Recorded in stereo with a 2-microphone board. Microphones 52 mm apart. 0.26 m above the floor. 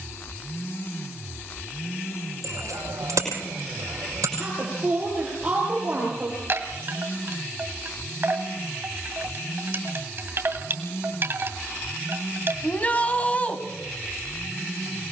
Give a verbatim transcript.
Performance on the rifle. No!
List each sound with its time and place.
2.4 s a bicycle bell: 80° right, 6 m
4.4 s a woman speaking: 25° right (ahead or behind), 7.5 m
6.5 s a chime: 45° right (ahead or behind), 2 m
12.6 s a shout: 30° left (ahead or behind), 1.7 m